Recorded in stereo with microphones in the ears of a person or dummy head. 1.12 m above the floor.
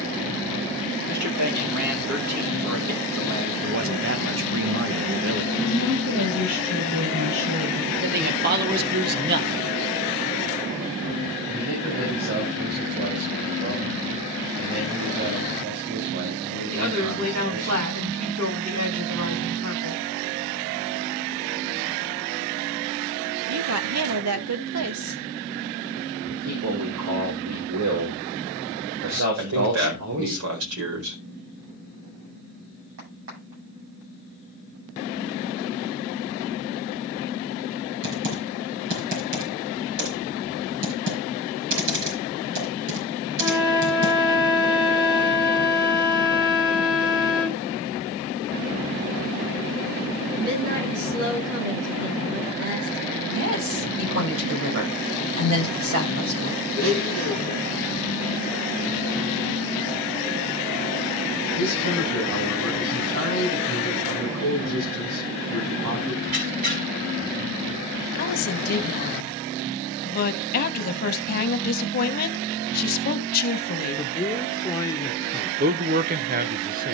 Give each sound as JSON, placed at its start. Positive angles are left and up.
{"t": 1.1, "sound": "a man speaking", "side_deg": -80, "distance_m": 3.0}
{"t": 3.6, "sound": "a man speaking", "side_deg": -55, "distance_m": 1.3}
{"t": 5.5, "sound": "a woman speaking", "side_deg": -55, "distance_m": 6.0}
{"t": 8.0, "sound": "a man speaking", "side_deg": -50, "distance_m": 1.8}
{"t": 11.5, "sound": "a man speaking", "side_deg": -60, "distance_m": 4.5}
{"t": 16.7, "sound": "a woman speaking", "side_deg": -80, "distance_m": 9.0}
{"t": 23.5, "sound": "a woman speaking", "side_deg": -80, "distance_m": 1.2}
{"t": 26.3, "sound": "a man speaking", "side_deg": -80, "distance_m": 4.0}
{"t": 29.4, "sound": "a man speaking", "side_deg": -80, "distance_m": 4.5}
{"t": 33.0, "sound": "a crack", "side_deg": -70, "distance_m": 9.5}
{"t": 38.0, "sound": "typing on a keyboard", "side_deg": -70, "distance_m": 5.0}
{"t": 43.4, "sound": "a flute", "side_deg": -25, "distance_m": 1.9}
{"t": 50.3, "sound": "a woman speaking", "side_deg": -60, "distance_m": 8.5}
{"t": 53.3, "sound": "a woman speaking", "side_deg": -65, "distance_m": 6.5}
{"t": 56.8, "sound": "a blender", "side_deg": -70, "distance_m": 2.0}
{"t": 61.5, "sound": "a man speaking", "side_deg": -85, "distance_m": 8.5}
{"t": 66.2, "sound": "a squeak", "side_deg": -45, "distance_m": 2.0}
{"t": 68.2, "sound": "a woman speaking", "side_deg": 50, "distance_m": 1.2}
{"t": 74.0, "sound": "a man speaking", "side_deg": 20, "distance_m": 1.2}
{"t": 75.6, "sound": "a man speaking", "side_deg": -40, "distance_m": 0.7}